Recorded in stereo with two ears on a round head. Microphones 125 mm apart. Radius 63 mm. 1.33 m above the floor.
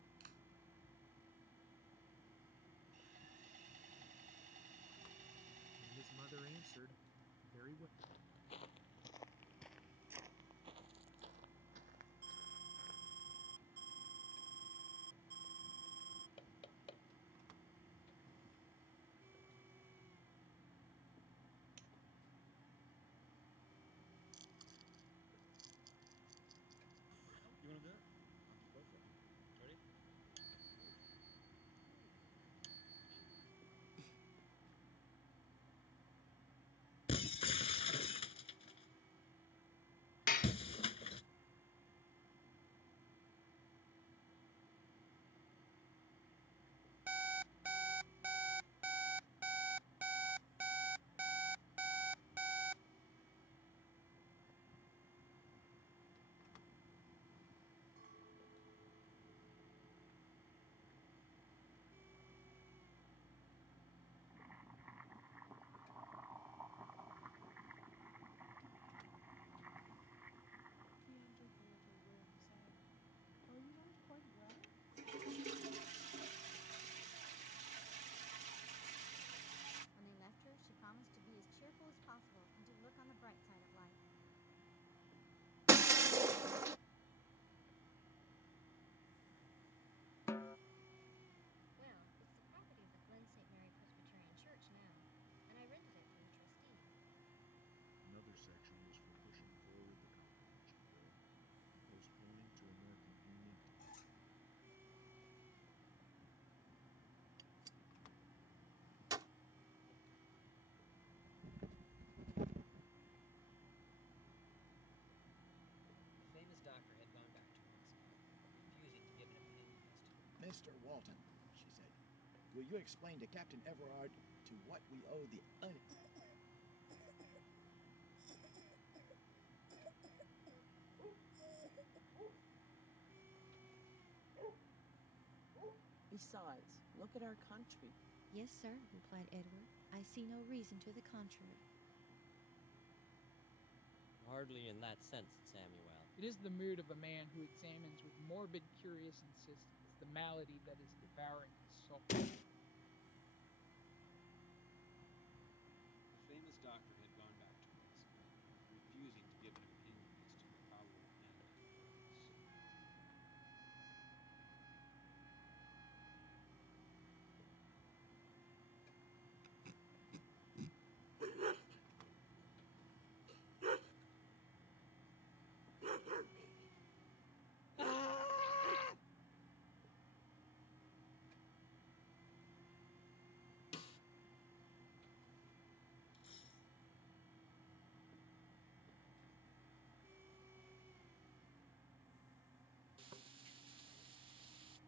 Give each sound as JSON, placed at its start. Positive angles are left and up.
{"t": 0.2, "sound": "a clap", "side_deg": -70}
{"t": 2.9, "sound": "sawing", "side_deg": -65}
{"t": 5.8, "sound": "a man speaking", "side_deg": -25}
{"t": 8.0, "sound": "footsteps", "side_deg": 55}
{"t": 12.2, "sound": "an alarm", "side_deg": -85}
{"t": 16.4, "sound": "knocking", "side_deg": 40}
{"t": 21.8, "sound": "a pop", "side_deg": -60}
{"t": 24.3, "sound": "chewing", "side_deg": -30}
{"t": 27.1, "sound": "a bicycle bell", "side_deg": -50}
{"t": 34.0, "sound": "a snare drum", "side_deg": -60}
{"t": 37.1, "sound": "breaking glass", "side_deg": 45}
{"t": 40.3, "sound": "dishes clattering", "side_deg": 65}
{"t": 47.1, "sound": "an alarm clock", "side_deg": -15}
{"t": 58.0, "sound": "a clink", "side_deg": -70}
{"t": 64.3, "sound": "boiling", "side_deg": -10}
{"t": 71.1, "sound": "a woman speaking", "side_deg": 40}
{"t": 74.5, "sound": "a toilet flushing", "side_deg": -55}
{"t": 80.0, "sound": "a woman speaking", "side_deg": 25}
{"t": 85.7, "sound": "breaking glass", "side_deg": -20}
{"t": 90.3, "sound": "a snare drum", "side_deg": 20}
{"t": 91.8, "sound": "a woman speaking", "side_deg": -85}
{"t": 98.0, "sound": "a man speaking", "side_deg": -80}
{"t": 103.8, "sound": "a squeak", "side_deg": 65}
{"t": 107.4, "sound": "a gunshot", "side_deg": -30}
{"t": 110.9, "sound": "breathing", "side_deg": -55}
{"t": 116.2, "sound": "a man speaking", "side_deg": 55}
{"t": 120.4, "sound": "a man speaking", "side_deg": -55}
{"t": 125.9, "sound": "a cough", "side_deg": -35}
{"t": 131.0, "sound": "a dog barking", "side_deg": -40}
{"t": 136.1, "sound": "a woman speaking", "side_deg": -25}
{"t": 138.3, "sound": "a woman speaking", "side_deg": -60}
{"t": 144.2, "sound": "a man speaking", "side_deg": 45}
{"t": 146.2, "sound": "a woman speaking", "side_deg": 35}
{"t": 152.1, "sound": "a door slam", "side_deg": 55}
{"t": 156.1, "sound": "a man speaking", "side_deg": 50}
{"t": 162.5, "sound": "a trumpet", "side_deg": -25}
{"t": 169.4, "sound": "tape being pulled", "side_deg": -65}
{"t": 171.2, "sound": "a dog barking", "side_deg": -50}
{"t": 177.8, "sound": "a scream", "side_deg": 40}
{"t": 183.7, "sound": "a snare drum", "side_deg": 45}
{"t": 186.1, "sound": "a dropped coin", "side_deg": 45}
{"t": 193.0, "sound": "frying", "side_deg": -40}